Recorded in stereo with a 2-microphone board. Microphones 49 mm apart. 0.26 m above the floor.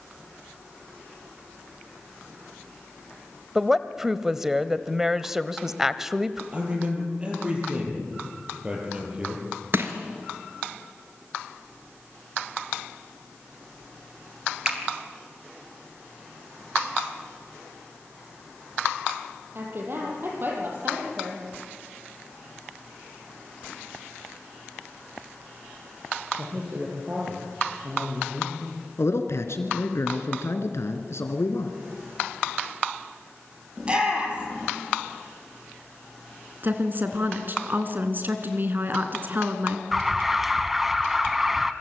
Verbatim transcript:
But what proof was there that the marriage service was actually... I remember everything, cried Pinocchio. After that, I quite lost sight of her. A little patching or a girdle from time to time is all we want. Stefan Stepanich also instructed me how I ought to tell of my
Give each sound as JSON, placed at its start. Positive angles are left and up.
{"t": 3.5, "sound": "a woman speaking", "side_deg": -5, "distance_m": 1.0}
{"t": 6.5, "sound": "a man speaking", "side_deg": -25, "distance_m": 8.5}
{"t": 9.7, "sound": "crushing", "side_deg": -55, "distance_m": 2.5}
{"t": 14.7, "sound": "a finger snap", "side_deg": -15, "distance_m": 4.5}
{"t": 19.6, "sound": "a woman speaking", "side_deg": -50, "distance_m": 8.0}
{"t": 26.4, "sound": "a man speaking", "side_deg": -25, "distance_m": 6.0}
{"t": 29.0, "sound": "a man speaking", "side_deg": 70, "distance_m": 3.0}
{"t": 33.8, "sound": "a shout", "side_deg": -20, "distance_m": 8.0}
{"t": 36.6, "sound": "a woman speaking", "side_deg": -45, "distance_m": 3.0}
{"t": 39.9, "sound": "an alarm", "side_deg": -5, "distance_m": 1.3}